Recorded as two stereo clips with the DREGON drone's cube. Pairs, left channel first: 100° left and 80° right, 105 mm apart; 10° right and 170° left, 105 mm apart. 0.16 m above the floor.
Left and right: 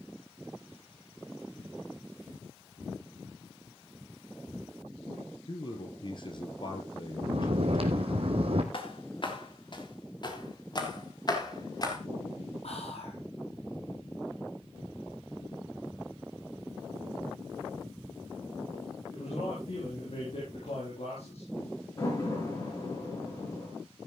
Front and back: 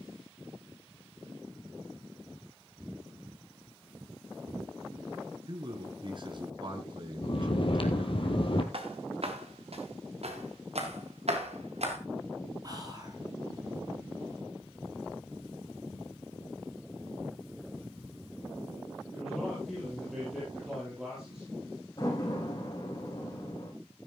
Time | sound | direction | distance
5.5 | a man speaking | 135° left | 2.5 m
7.2 | snoring | 50° right | 1.8 m
8.7 | footsteps | 140° left | 2.5 m
12.6 | whispering | 115° left | 5 m
19.1 | a man speaking | 85° left | 5.5 m
22.0 | a door slam | 45° left | 6 m